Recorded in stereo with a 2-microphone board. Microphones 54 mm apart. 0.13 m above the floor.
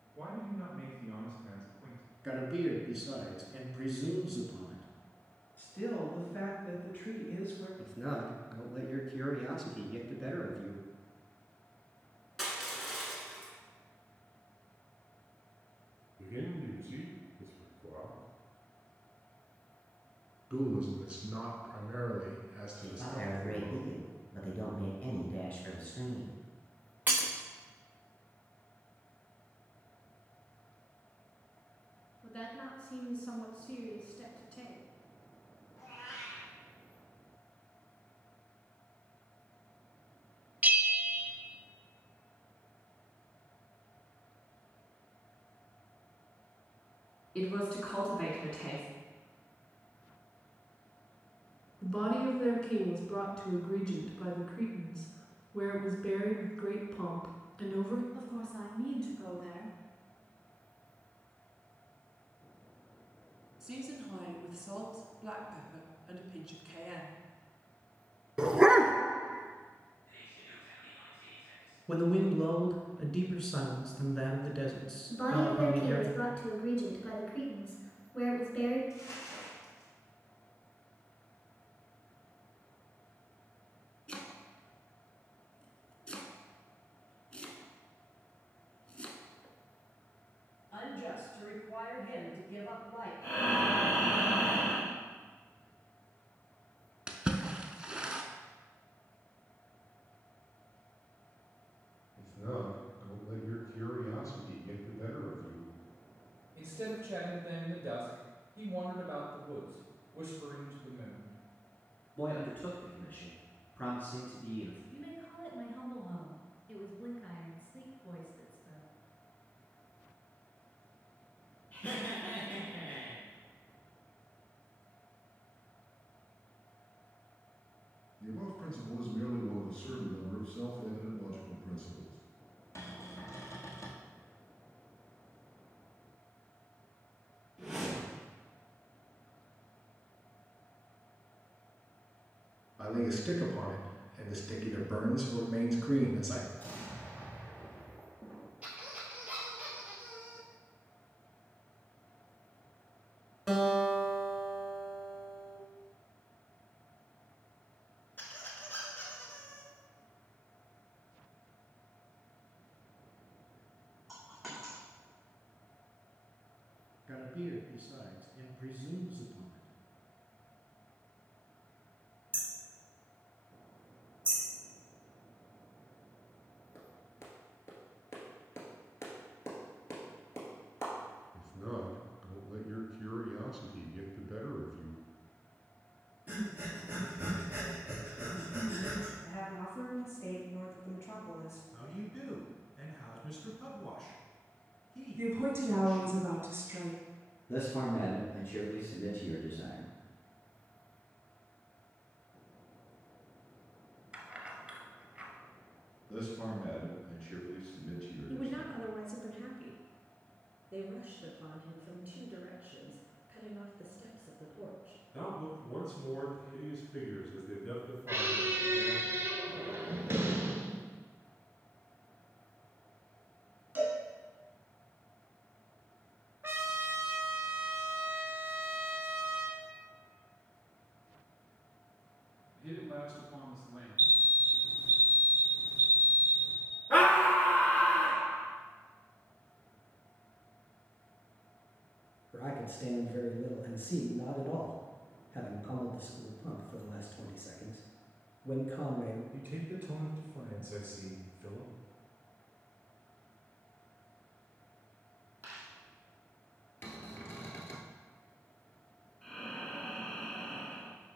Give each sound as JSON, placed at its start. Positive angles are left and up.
{"t": 0.1, "sound": "a man speaking", "side_deg": 15, "distance_m": 2.0}
{"t": 2.2, "sound": "a man speaking", "side_deg": -5, "distance_m": 1.7}
{"t": 5.6, "sound": "a woman speaking", "side_deg": 35, "distance_m": 2.0}
{"t": 7.8, "sound": "a man speaking", "side_deg": 10, "distance_m": 1.0}
{"t": 12.4, "sound": "crushing", "side_deg": 0, "distance_m": 1.3}
{"t": 16.2, "sound": "a man speaking", "side_deg": -50, "distance_m": 2.0}
{"t": 20.5, "sound": "a man speaking", "side_deg": -20, "distance_m": 1.7}
{"t": 22.8, "sound": "a man speaking", "side_deg": 30, "distance_m": 2.0}
{"t": 27.1, "sound": "breaking glass", "side_deg": -30, "distance_m": 1.0}
{"t": 32.2, "sound": "a woman speaking", "side_deg": 20, "distance_m": 1.4}
{"t": 35.8, "sound": "a cat meowing", "side_deg": 80, "distance_m": 1.7}
{"t": 40.6, "sound": "a bell", "side_deg": -30, "distance_m": 0.5}
{"t": 47.4, "sound": "a woman speaking", "side_deg": 20, "distance_m": 1.3}
{"t": 51.8, "sound": "a woman speaking", "side_deg": 15, "distance_m": 1.1}
{"t": 58.1, "sound": "a woman speaking", "side_deg": 15, "distance_m": 2.0}
{"t": 63.6, "sound": "a woman speaking", "side_deg": -10, "distance_m": 1.1}
{"t": 68.4, "sound": "a dog barking", "side_deg": -15, "distance_m": 0.6}
{"t": 70.1, "sound": "whispering", "side_deg": 45, "distance_m": 1.9}
{"t": 71.9, "sound": "a man speaking", "side_deg": 10, "distance_m": 1.2}
{"t": 75.1, "sound": "a woman speaking", "side_deg": 25, "distance_m": 1.8}
{"t": 78.9, "sound": "crumpling", "side_deg": 65, "distance_m": 1.7}
{"t": 84.1, "sound": "chopping", "side_deg": 20, "distance_m": 0.7}
{"t": 90.7, "sound": "a woman speaking", "side_deg": 45, "distance_m": 3.0}
{"t": 93.2, "sound": "breathing", "side_deg": 70, "distance_m": 3.0}
{"t": 97.1, "sound": "a splash", "side_deg": -15, "distance_m": 0.6}
{"t": 102.2, "sound": "a man speaking", "side_deg": 70, "distance_m": 3.0}
{"t": 106.5, "sound": "a man speaking", "side_deg": -45, "distance_m": 3.0}
{"t": 112.2, "sound": "a man speaking", "side_deg": 35, "distance_m": 1.2}
{"t": 114.9, "sound": "a woman speaking", "side_deg": 25, "distance_m": 1.8}
{"t": 121.7, "sound": "laughter", "side_deg": 25, "distance_m": 1.8}
{"t": 128.2, "sound": "a man speaking", "side_deg": 15, "distance_m": 1.9}
{"t": 132.8, "sound": "a cupboard door", "side_deg": 65, "distance_m": 1.1}
{"t": 137.6, "sound": "a whoosh", "side_deg": -5, "distance_m": 1.3}
{"t": 142.8, "sound": "a man speaking", "side_deg": 0, "distance_m": 1.6}
{"t": 146.6, "sound": "an explosion", "side_deg": 30, "distance_m": 1.7}
{"t": 148.6, "sound": "a squeak", "side_deg": -20, "distance_m": 1.6}
{"t": 153.5, "sound": "a guitar", "side_deg": 0, "distance_m": 1.2}
{"t": 158.2, "sound": "a squeak", "side_deg": 35, "distance_m": 1.3}
{"t": 164.1, "sound": "a dropped coin", "side_deg": 0, "distance_m": 2.0}
{"t": 167.1, "sound": "a man speaking", "side_deg": -30, "distance_m": 1.8}
{"t": 172.3, "sound": "hammering", "side_deg": -25, "distance_m": 1.2}
{"t": 176.8, "sound": "a clap", "side_deg": 55, "distance_m": 1.5}
{"t": 181.3, "sound": "a man speaking", "side_deg": -5, "distance_m": 1.1}
{"t": 186.3, "sound": "breathing", "side_deg": -30, "distance_m": 1.8}
{"t": 189.2, "sound": "a woman speaking", "side_deg": 55, "distance_m": 2.5}
{"t": 191.7, "sound": "a man speaking", "side_deg": 5, "distance_m": 1.4}
{"t": 195.2, "sound": "a woman speaking", "side_deg": -45, "distance_m": 1.6}
{"t": 197.5, "sound": "a man speaking", "side_deg": 45, "distance_m": 1.7}
{"t": 204.1, "sound": "keys jangling", "side_deg": -20, "distance_m": 0.9}
{"t": 206.1, "sound": "a man speaking", "side_deg": 15, "distance_m": 1.8}
{"t": 208.3, "sound": "a woman speaking", "side_deg": 10, "distance_m": 1.5}
{"t": 210.7, "sound": "a woman speaking", "side_deg": -25, "distance_m": 1.2}
{"t": 215.1, "sound": "a man speaking", "side_deg": 25, "distance_m": 1.9}
{"t": 218.1, "sound": "a squeak", "side_deg": -50, "distance_m": 0.9}
{"t": 223.8, "sound": "a cowbell", "side_deg": -30, "distance_m": 1.5}
{"t": 226.4, "sound": "a trumpet", "side_deg": -50, "distance_m": 0.8}
{"t": 232.6, "sound": "a man speaking", "side_deg": -10, "distance_m": 1.8}
{"t": 234.0, "sound": "an alarm", "side_deg": -35, "distance_m": 2.5}
{"t": 236.9, "sound": "a scream", "side_deg": 30, "distance_m": 1.2}
{"t": 242.3, "sound": "a man speaking", "side_deg": 40, "distance_m": 1.5}
{"t": 249.3, "sound": "a man speaking", "side_deg": -35, "distance_m": 2.0}
{"t": 255.4, "sound": "a dropped coin", "side_deg": -40, "distance_m": 1.7}
{"t": 256.8, "sound": "a cupboard door", "side_deg": 45, "distance_m": 1.1}
{"t": 259.2, "sound": "breathing", "side_deg": 15, "distance_m": 1.0}